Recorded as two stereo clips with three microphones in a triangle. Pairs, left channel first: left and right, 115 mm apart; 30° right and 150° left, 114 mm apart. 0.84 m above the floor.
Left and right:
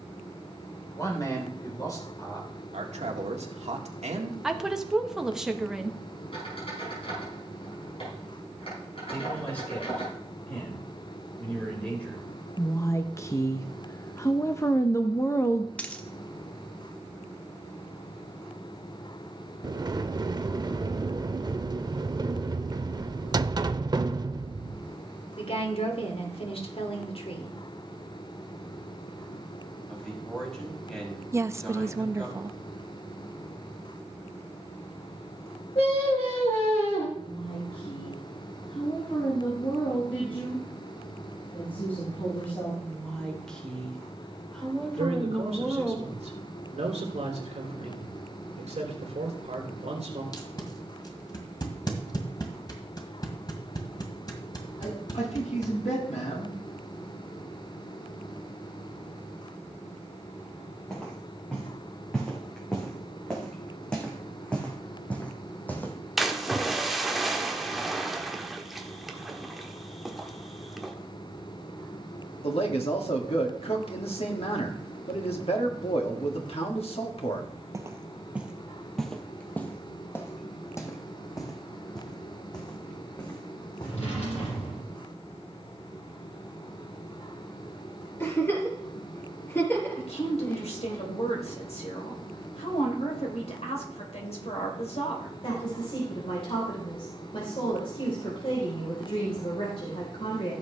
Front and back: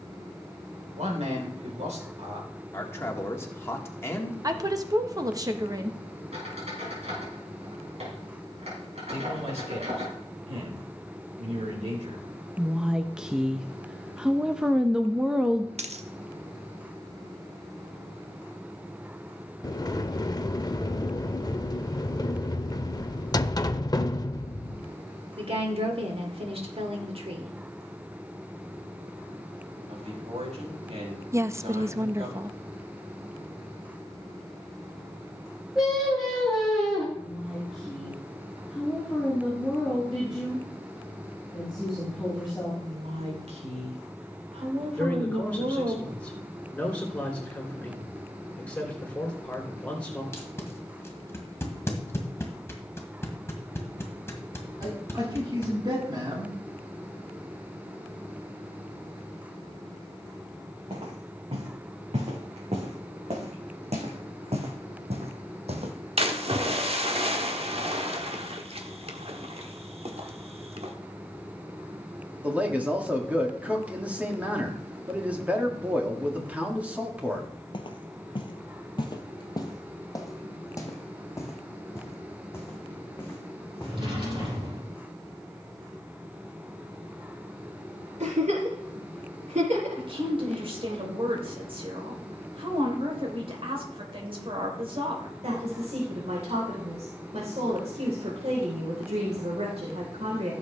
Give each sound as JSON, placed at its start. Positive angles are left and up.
{"t": 0.9, "sound": "a man speaking", "azimuth_deg": 150, "distance_m": 3.5}
{"t": 2.7, "sound": "a man speaking", "azimuth_deg": -100, "distance_m": 1.9}
{"t": 4.4, "sound": "a woman speaking", "azimuth_deg": -175, "distance_m": 1.0}
{"t": 6.3, "sound": "a squeak", "azimuth_deg": 125, "distance_m": 4.5}
{"t": 9.1, "sound": "a man speaking", "azimuth_deg": 165, "distance_m": 4.5}
{"t": 12.6, "sound": "a woman speaking", "azimuth_deg": 75, "distance_m": 0.6}
{"t": 15.8, "sound": "a dropped coin", "azimuth_deg": 170, "distance_m": 0.8}
{"t": 19.6, "sound": "a sliding door", "azimuth_deg": -65, "distance_m": 0.6}
{"t": 25.4, "sound": "a woman speaking", "azimuth_deg": 120, "distance_m": 2.5}
{"t": 29.9, "sound": "a man speaking", "azimuth_deg": 175, "distance_m": 5.5}
{"t": 31.3, "sound": "a woman speaking", "azimuth_deg": -150, "distance_m": 0.5}
{"t": 35.8, "sound": "singing", "azimuth_deg": 60, "distance_m": 6.5}
{"t": 37.1, "sound": "a woman speaking", "azimuth_deg": 60, "distance_m": 5.0}
{"t": 42.9, "sound": "a woman speaking", "azimuth_deg": 175, "distance_m": 2.5}
{"t": 45.0, "sound": "a man speaking", "azimuth_deg": -110, "distance_m": 3.5}
{"t": 50.3, "sound": "tape being pulled", "azimuth_deg": 35, "distance_m": 1.9}
{"t": 54.8, "sound": "a man speaking", "azimuth_deg": 95, "distance_m": 6.5}
{"t": 60.9, "sound": "footsteps", "azimuth_deg": 175, "distance_m": 5.0}
{"t": 66.2, "sound": "a splash", "azimuth_deg": 180, "distance_m": 1.2}
{"t": 72.4, "sound": "a man speaking", "azimuth_deg": 75, "distance_m": 2.0}
{"t": 77.7, "sound": "footsteps", "azimuth_deg": -40, "distance_m": 1.1}
{"t": 83.8, "sound": "a drawer", "azimuth_deg": 105, "distance_m": 6.5}
{"t": 88.2, "sound": "a giggle", "azimuth_deg": 160, "distance_m": 5.0}
{"t": 90.0, "sound": "a woman speaking", "azimuth_deg": 110, "distance_m": 3.5}
{"t": 95.4, "sound": "a woman speaking", "azimuth_deg": 125, "distance_m": 3.5}